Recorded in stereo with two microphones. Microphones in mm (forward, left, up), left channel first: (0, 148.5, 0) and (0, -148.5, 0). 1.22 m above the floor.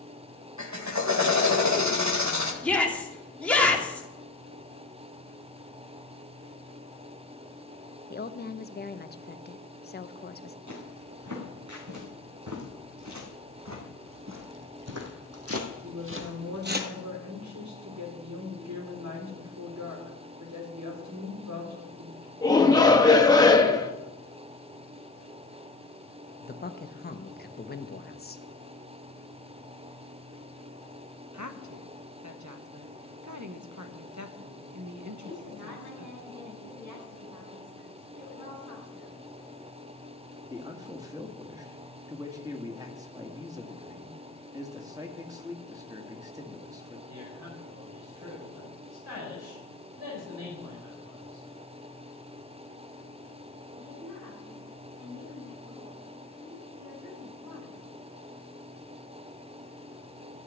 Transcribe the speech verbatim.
Yes! Yes! The old man was very much affected, so of course was he. He was now more than ever anxious to get the young German lines before dark, but as the afternoon passed, the bucket hung at the windlass. Active, said Jasper, guiding his partner deftly in the interests of not like anything enthusiastic about this. It was all positive. The unfulfilled wish, to which he reacts by means of the dream, is the psychic sleep-disturbing stimulus for the air comfortable is true, but stylish. That is the main point about clothes.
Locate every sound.
0.6 s a drill: 65° right (ahead or behind), 1.6 m
2.6 s a shout: 5° left (ahead or behind), 2.5 m
8.1 s a woman speaking: 35° left (ahead or behind), 0.7 m
10.7 s footsteps: 75° right (ahead or behind), 5 m; by 16.8 s 30° right (ahead or behind), 1.5 m
15.8 s a woman speaking: 70° right (ahead or behind), 4.5 m
22.4 s a shout: 15° left (ahead or behind), 1.5 m
26.4 s a man speaking: 35° left (ahead or behind), 1.1 m
31.3 s a woman speaking: 70° right (ahead or behind), 1.4 m
35.2 s a woman speaking: 75° right (ahead or behind), 10 m
40.5 s a man speaking: 10° right (ahead or behind), 2.0 m
47.1 s a man speaking: 60° right (ahead or behind), 5 m
53.7 s a woman speaking: 60° right (ahead or behind), 9 m